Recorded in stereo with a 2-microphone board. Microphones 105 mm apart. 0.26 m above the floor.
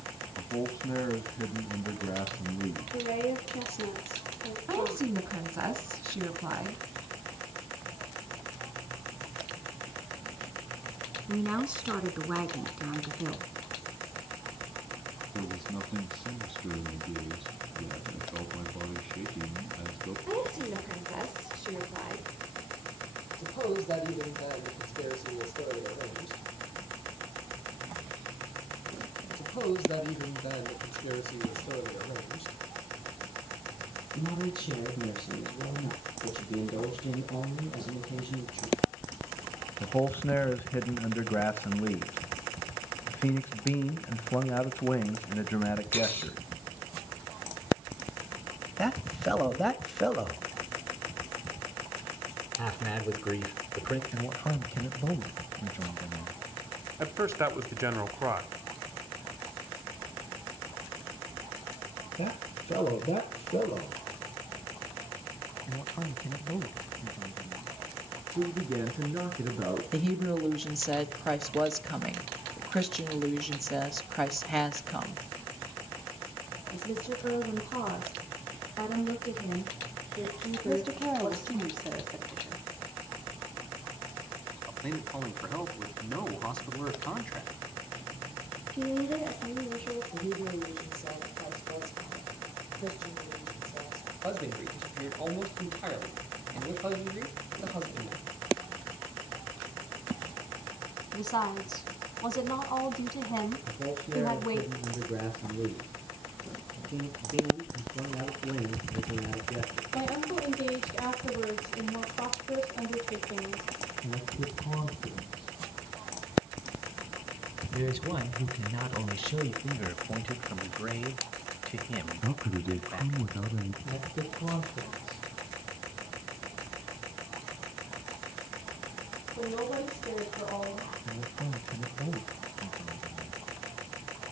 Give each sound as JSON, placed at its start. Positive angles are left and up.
{"t": 0.4, "sound": "a man speaking", "side_deg": 30, "distance_m": 1.6}
{"t": 2.9, "sound": "a woman speaking", "side_deg": 65, "distance_m": 5.5}
{"t": 4.7, "sound": "a woman speaking", "side_deg": -25, "distance_m": 2.5}
{"t": 11.3, "sound": "a woman speaking", "side_deg": -5, "distance_m": 2.5}
{"t": 15.3, "sound": "a man speaking", "side_deg": 0, "distance_m": 2.0}
{"t": 20.3, "sound": "a woman speaking", "side_deg": -5, "distance_m": 5.5}
{"t": 23.4, "sound": "a man speaking", "side_deg": 55, "distance_m": 8.5}
{"t": 29.4, "sound": "a man speaking", "side_deg": 65, "distance_m": 3.5}
{"t": 34.1, "sound": "a man speaking", "side_deg": 45, "distance_m": 5.0}
{"t": 39.8, "sound": "a man speaking", "side_deg": 20, "distance_m": 1.0}
{"t": 45.9, "sound": "cutlery clinking", "side_deg": 20, "distance_m": 3.5}
{"t": 48.8, "sound": "a man speaking", "side_deg": 0, "distance_m": 1.2}
{"t": 52.6, "sound": "a man speaking", "side_deg": 10, "distance_m": 2.5}
{"t": 54.1, "sound": "a man speaking", "side_deg": 25, "distance_m": 0.9}
{"t": 57.0, "sound": "a man speaking", "side_deg": -25, "distance_m": 1.1}
{"t": 62.2, "sound": "a man speaking", "side_deg": 75, "distance_m": 4.5}
{"t": 65.7, "sound": "a man speaking", "side_deg": 25, "distance_m": 1.4}
{"t": 68.3, "sound": "a man speaking", "side_deg": -25, "distance_m": 3.5}
{"t": 69.9, "sound": "a woman speaking", "side_deg": 0, "distance_m": 1.3}
{"t": 76.7, "sound": "a woman speaking", "side_deg": 30, "distance_m": 9.0}
{"t": 80.7, "sound": "a woman speaking", "side_deg": -5, "distance_m": 1.4}
{"t": 84.7, "sound": "a man speaking", "side_deg": 10, "distance_m": 1.8}
{"t": 88.7, "sound": "a woman speaking", "side_deg": 10, "distance_m": 7.0}
{"t": 90.1, "sound": "a woman speaking", "side_deg": 35, "distance_m": 8.5}
{"t": 94.2, "sound": "a man speaking", "side_deg": -10, "distance_m": 6.0}
{"t": 101.1, "sound": "a woman speaking", "side_deg": 35, "distance_m": 2.5}
{"t": 103.7, "sound": "a man speaking", "side_deg": -20, "distance_m": 6.5}
{"t": 109.9, "sound": "a woman speaking", "side_deg": 35, "distance_m": 6.0}
{"t": 114.0, "sound": "a man speaking", "side_deg": 45, "distance_m": 2.0}
{"t": 117.7, "sound": "a man speaking", "side_deg": -30, "distance_m": 1.5}
{"t": 119.6, "sound": "a man speaking", "side_deg": 10, "distance_m": 0.9}
{"t": 122.2, "sound": "a man speaking", "side_deg": -20, "distance_m": 1.9}
{"t": 123.8, "sound": "a man speaking", "side_deg": 45, "distance_m": 6.0}
{"t": 129.4, "sound": "a woman speaking", "side_deg": 80, "distance_m": 6.5}
{"t": 131.1, "sound": "a man speaking", "side_deg": 30, "distance_m": 1.4}